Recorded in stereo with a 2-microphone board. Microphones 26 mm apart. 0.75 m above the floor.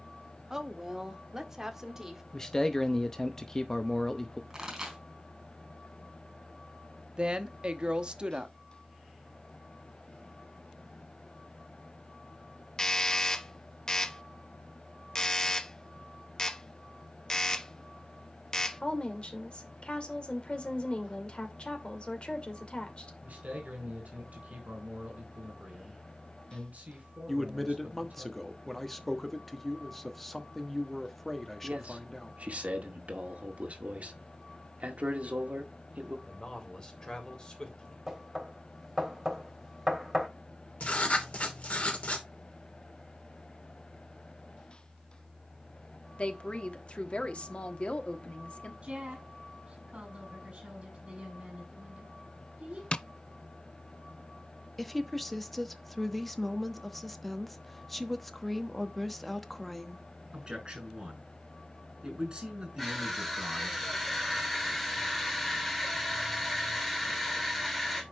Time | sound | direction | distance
0.5 | a woman speaking | 15° right (ahead or behind) | 1.1 m
2.3 | a man speaking | 20° left (ahead or behind) | 0.8 m
4.5 | a pop | 20° right (ahead or behind) | 5 m
7.2 | a woman speaking | 40° right (ahead or behind) | 1.0 m
12.8 | a doorbell | 25° left (ahead or behind) | 0.8 m
18.8 | a woman speaking | 45° left (ahead or behind) | 2 m
23.2 | a man speaking | 70° right (ahead or behind) | 3.5 m
27.3 | a man speaking | 10° left (ahead or behind) | 1.2 m
31.6 | a man speaking | 60° right (ahead or behind) | 1.8 m
36.3 | a man speaking | 35° left (ahead or behind) | 3 m
38.1 | knocking | 5° right (ahead or behind) | 3 m
40.8 | writing | 65° left (ahead or behind) | 3 m
46.2 | a woman speaking | 50° left (ahead or behind) | 1.2 m
48.8 | a woman speaking | 40° right (ahead or behind) | 6.5 m
52.9 | tapping | 40° left (ahead or behind) | 0.6 m
54.8 | a woman speaking | 5° left (ahead or behind) | 1.0 m
60.3 | a man speaking | 30° right (ahead or behind) | 7 m
62.8 | crushing | 5° left (ahead or behind) | 3.5 m